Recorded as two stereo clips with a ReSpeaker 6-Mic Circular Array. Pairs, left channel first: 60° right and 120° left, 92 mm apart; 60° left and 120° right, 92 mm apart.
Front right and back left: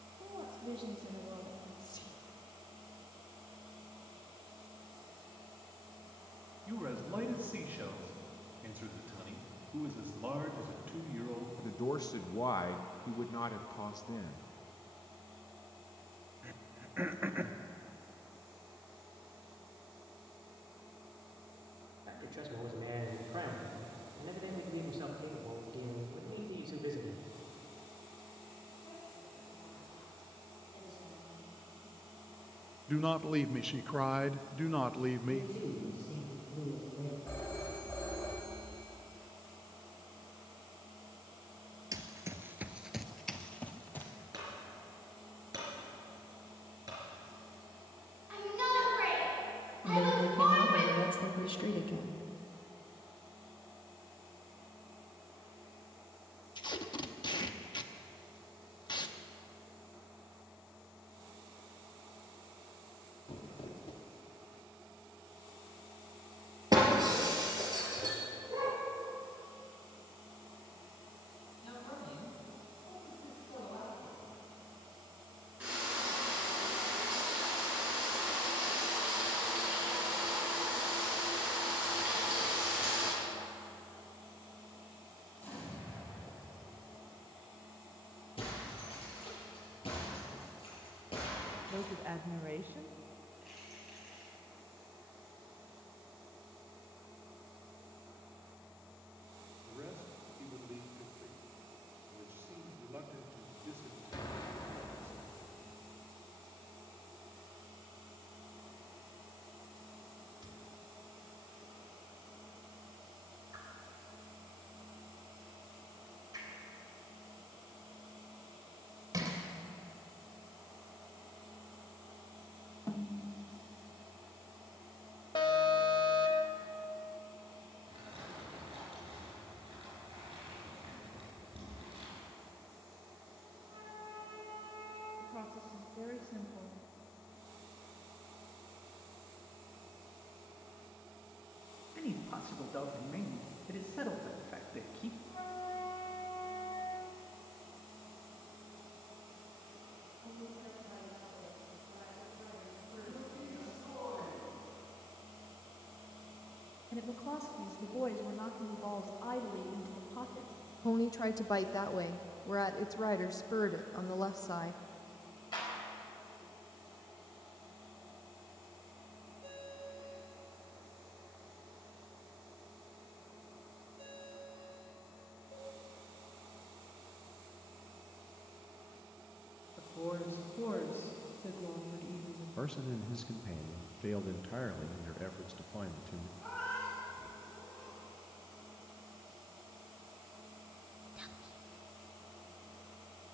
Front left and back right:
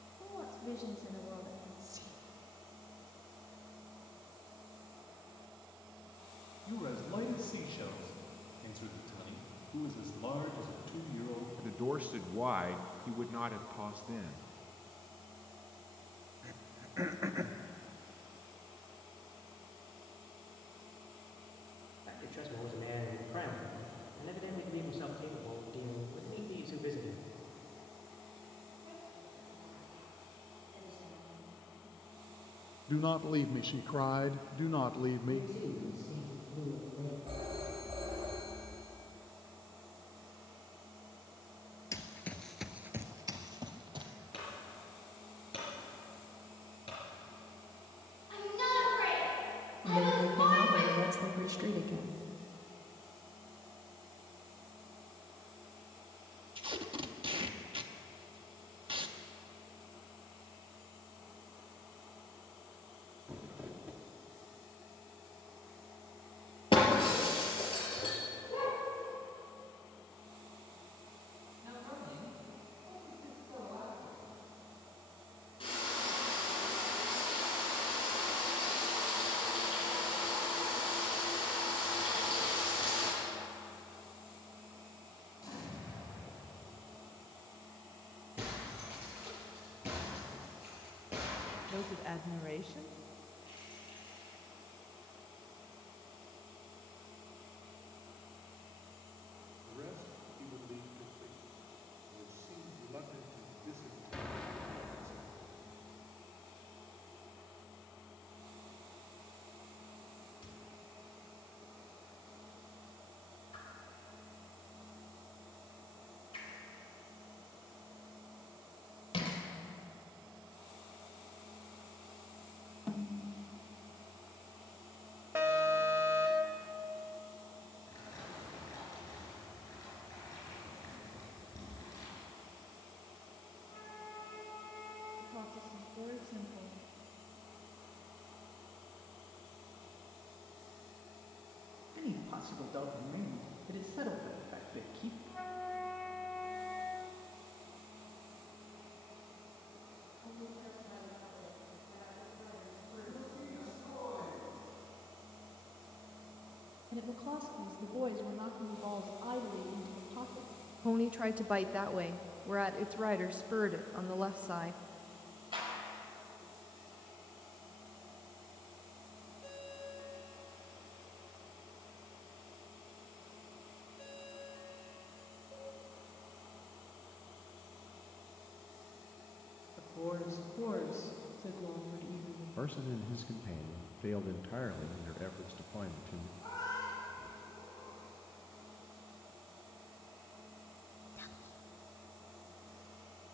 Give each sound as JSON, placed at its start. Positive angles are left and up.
{"t": 0.2, "sound": "a woman speaking", "azimuth_deg": 110, "distance_m": 1.6}
{"t": 1.8, "sound": "whispering", "azimuth_deg": -85, "distance_m": 1.5}
{"t": 6.7, "sound": "a man speaking", "azimuth_deg": 50, "distance_m": 1.9}
{"t": 11.6, "sound": "a man speaking", "azimuth_deg": -55, "distance_m": 0.7}
{"t": 16.4, "sound": "throat clearing", "azimuth_deg": -175, "distance_m": 0.7}
{"t": 22.1, "sound": "a man speaking", "azimuth_deg": 85, "distance_m": 2.0}
{"t": 28.8, "sound": "a woman speaking", "azimuth_deg": -95, "distance_m": 8.0}
{"t": 32.9, "sound": "a man speaking", "azimuth_deg": 35, "distance_m": 0.5}
{"t": 35.3, "sound": "a man speaking", "azimuth_deg": 10, "distance_m": 2.5}
{"t": 37.3, "sound": "a phone ringing", "azimuth_deg": -120, "distance_m": 3.5}
{"t": 41.9, "sound": "running footsteps", "azimuth_deg": 95, "distance_m": 1.1}
{"t": 44.3, "sound": "a clunk", "azimuth_deg": 70, "distance_m": 5.0}
{"t": 48.3, "sound": "a shout", "azimuth_deg": 45, "distance_m": 7.5}
{"t": 49.8, "sound": "a woman speaking", "azimuth_deg": -75, "distance_m": 1.5}
{"t": 56.5, "sound": "tape being pulled", "azimuth_deg": -95, "distance_m": 0.8}
{"t": 63.3, "sound": "crumpling", "azimuth_deg": -50, "distance_m": 1.2}
{"t": 66.7, "sound": "breaking glass", "azimuth_deg": 75, "distance_m": 3.5}
{"t": 71.6, "sound": "a man speaking", "azimuth_deg": -60, "distance_m": 6.5}
{"t": 75.6, "sound": "frying", "azimuth_deg": 45, "distance_m": 6.5}
{"t": 85.4, "sound": "an explosion", "azimuth_deg": 10, "distance_m": 4.5}
{"t": 88.4, "sound": "breaking glass", "azimuth_deg": -50, "distance_m": 7.5}
{"t": 91.7, "sound": "a woman speaking", "azimuth_deg": 155, "distance_m": 0.8}
{"t": 93.4, "sound": "keys jangling", "azimuth_deg": 35, "distance_m": 5.5}
{"t": 99.6, "sound": "a man speaking", "azimuth_deg": 180, "distance_m": 2.0}
{"t": 104.1, "sound": "an explosion", "azimuth_deg": -20, "distance_m": 1.6}
{"t": 110.4, "sound": "a squeak", "azimuth_deg": 85, "distance_m": 1.9}
{"t": 113.5, "sound": "a whoosh", "azimuth_deg": 70, "distance_m": 3.5}
{"t": 119.1, "sound": "crushing", "azimuth_deg": 70, "distance_m": 2.5}
{"t": 122.9, "sound": "a snare drum", "azimuth_deg": -15, "distance_m": 0.9}
{"t": 125.3, "sound": "an alarm", "azimuth_deg": -60, "distance_m": 1.3}
{"t": 127.9, "sound": "crumpling", "azimuth_deg": 110, "distance_m": 7.5}
{"t": 133.7, "sound": "a flute", "azimuth_deg": 90, "distance_m": 3.5}
{"t": 135.2, "sound": "a woman speaking", "azimuth_deg": -135, "distance_m": 1.2}
{"t": 141.9, "sound": "a man speaking", "azimuth_deg": -130, "distance_m": 1.2}
{"t": 145.3, "sound": "a flute", "azimuth_deg": -25, "distance_m": 0.6}
{"t": 150.2, "sound": "a woman speaking", "azimuth_deg": 90, "distance_m": 7.0}
{"t": 152.9, "sound": "a man speaking", "azimuth_deg": 35, "distance_m": 5.0}
{"t": 156.9, "sound": "a woman speaking", "azimuth_deg": -115, "distance_m": 1.6}
{"t": 160.8, "sound": "a woman speaking", "azimuth_deg": -50, "distance_m": 0.7}
{"t": 165.5, "sound": "a clap", "azimuth_deg": -95, "distance_m": 4.5}
{"t": 169.4, "sound": "a ringtone", "azimuth_deg": 130, "distance_m": 3.0}
{"t": 175.5, "sound": "a cowbell", "azimuth_deg": -55, "distance_m": 1.3}
{"t": 179.8, "sound": "a woman speaking", "azimuth_deg": 5, "distance_m": 1.6}
{"t": 182.6, "sound": "a man speaking", "azimuth_deg": 15, "distance_m": 0.6}
{"t": 186.4, "sound": "a cat meowing", "azimuth_deg": 15, "distance_m": 3.5}
{"t": 191.2, "sound": "whispering", "azimuth_deg": 55, "distance_m": 0.6}